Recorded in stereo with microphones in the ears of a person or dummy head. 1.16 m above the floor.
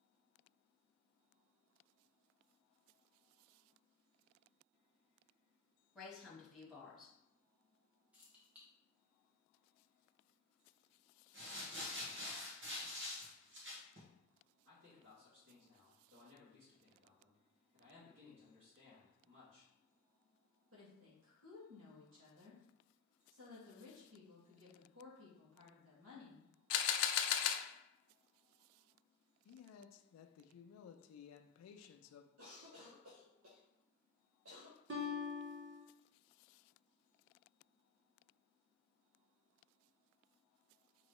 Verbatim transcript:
Race hummed a few bars. I think about such things now, though I never used to think about them, and I am beginning to understand much. But if they could know each other, so that the rich people could give the poor people part of their money. He adds that the humility and patience of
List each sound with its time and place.
6.0 s a woman speaking: centre (ahead or behind), 1.2 m
8.1 s keys jangling: 10° right (ahead or behind), 0.5 m
11.3 s crumpling: 55° right (ahead or behind), 1.1 m
14.7 s a man speaking: 65° right (ahead or behind), 2 m
20.7 s a woman speaking: 70° right (ahead or behind), 1.8 m
26.7 s a camera shutter: 70° left (ahead or behind), 0.6 m
29.4 s a man speaking: 85° left, 0.5 m
32.4 s a cough: 75° right (ahead or behind), 0.9 m
34.9 s a guitar: 60° right (ahead or behind), 0.7 m